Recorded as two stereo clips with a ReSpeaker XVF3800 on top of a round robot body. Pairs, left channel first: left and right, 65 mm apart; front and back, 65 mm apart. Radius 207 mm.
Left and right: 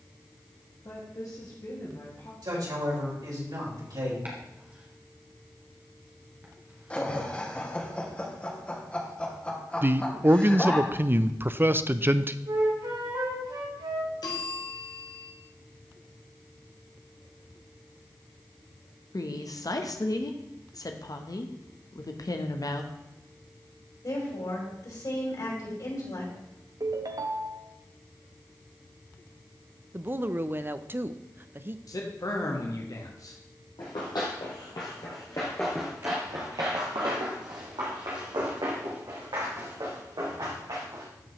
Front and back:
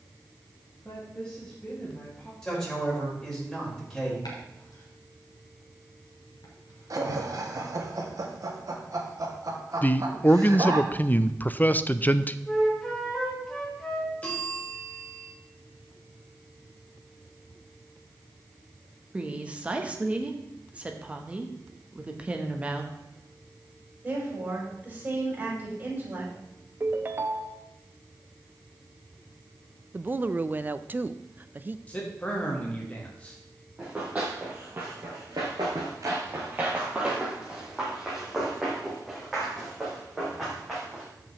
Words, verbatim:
Such, however, is not the case. The organs of opinion professed a genteel... Precisely, said Polly, with a pin in her mouth. Therefore, the same active intellect... The Boolaroo went out too, but he... Sit firm when you dance.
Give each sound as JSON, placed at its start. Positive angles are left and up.
{"t": 0.8, "sound": "a woman speaking", "azimuth_deg": 70, "distance_m": 2.0}
{"t": 2.4, "sound": "a man speaking", "azimuth_deg": -80, "distance_m": 4.5}
{"t": 4.2, "sound": "chopping", "azimuth_deg": -25, "distance_m": 1.8}
{"t": 6.9, "sound": "laughter", "azimuth_deg": 160, "distance_m": 2.0}
{"t": 9.8, "sound": "a man speaking", "azimuth_deg": -50, "distance_m": 0.7}
{"t": 12.5, "sound": "a flute", "azimuth_deg": -80, "distance_m": 2.0}
{"t": 14.2, "sound": "a bell", "azimuth_deg": 70, "distance_m": 1.4}
{"t": 19.1, "sound": "a woman speaking", "azimuth_deg": 110, "distance_m": 1.0}
{"t": 24.0, "sound": "a woman speaking", "azimuth_deg": 115, "distance_m": 4.5}
{"t": 26.8, "sound": "a ringtone", "azimuth_deg": -120, "distance_m": 0.6}
{"t": 29.9, "sound": "a woman speaking", "azimuth_deg": -130, "distance_m": 0.7}
{"t": 31.9, "sound": "a man speaking", "azimuth_deg": 65, "distance_m": 1.4}
{"t": 33.8, "sound": "running footsteps", "azimuth_deg": 105, "distance_m": 2.0}